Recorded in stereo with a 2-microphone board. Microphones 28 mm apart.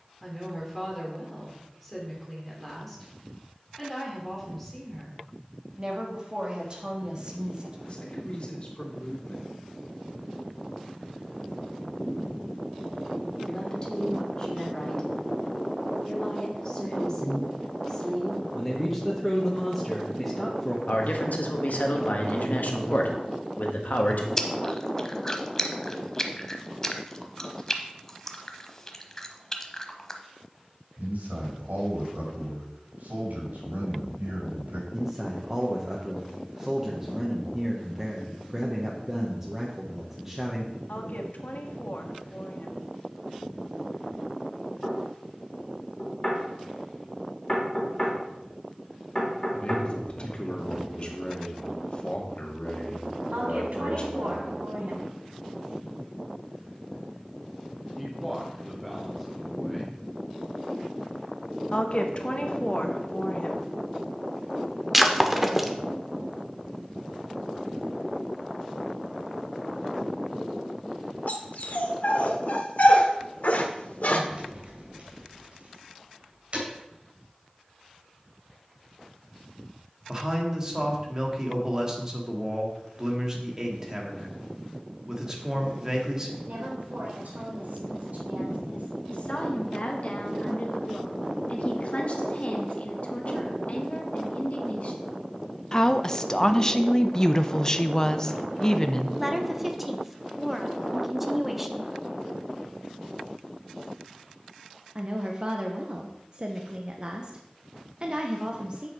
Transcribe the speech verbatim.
"I know her father well," said McLean at last, "and I have often seen her." Never before had Tanya seen such pathetic reasons for bereavement. Loved to, she read right. Eliot Sir Hudson, slain. When they reached the throat of the monster, they stopped for a while. Our differences will be settled by an international court, with the power to... Inside, all was uproar. Soldiers running here and there. Inside, all was uproar. Soldiers running here and there, grabbing up guns, rifle belts, and shouting, "I'll give twenty-four for him." The name of the particular one was Ray, Faulkner Ray. "I'll give twenty-four for him." He walked the balance of the way. "I'll give twenty-four for him." Behind the soft, milky opalescence of the wall glimmers the egg tabernacle, with its form vaguely... Never before had Tanya seen such a man as this. He saw him bow down under the blow, and he clenched his hands in a torture of anger and indignation. How astonishingly beautiful she was, even in... Letter the fifteenth, Laura, in continuation. "I know her father well," said McLean at last, "and I have often seen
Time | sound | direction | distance
0.2 | a woman speaking | 5° left (ahead or behind) | 3 m
5.8 | a woman speaking | 35° right (ahead or behind) | 2 m
7.8 | a man speaking | 45° left (ahead or behind) | 2.5 m
13.4 | a woman speaking | 25° left (ahead or behind) | 2.5 m
18.5 | a man speaking | 5° left (ahead or behind) | 1.1 m
20.9 | a man speaking | 70° left (ahead or behind) | 1.5 m
24.4 | chewing | 20° left (ahead or behind) | 0.9 m
31.0 | a man speaking | 90° right | 5 m
34.9 | a man speaking | 15° right (ahead or behind) | 1.1 m
40.9 | a woman speaking | 80° left | 1.5 m
44.8 | knocking | 25° left (ahead or behind) | 3.5 m
49.5 | a man speaking | 40° left (ahead or behind) | 2 m
53.3 | a woman speaking | 70° right (ahead or behind) | 4.5 m
58.0 | a man speaking | centre (ahead or behind) | 1.2 m
61.7 | a woman speaking | 40° left (ahead or behind) | 1.3 m
64.9 | breaking glass | 5° right (ahead or behind) | 0.8 m
71.3 | a dog barking | 65° left (ahead or behind) | 1.2 m
74.3 | keys jangling | 45° right (ahead or behind) | 3 m
80.1 | a man speaking | 25° right (ahead or behind) | 1.8 m
86.4 | a woman speaking | 80° right | 3.5 m
89.1 | a woman speaking | 50° left (ahead or behind) | 1.7 m
95.7 | a woman speaking | 20° left (ahead or behind) | 0.5 m
99.2 | a woman speaking | 5° right (ahead or behind) | 0.9 m
105.0 | a woman speaking | 35° right (ahead or behind) | 0.8 m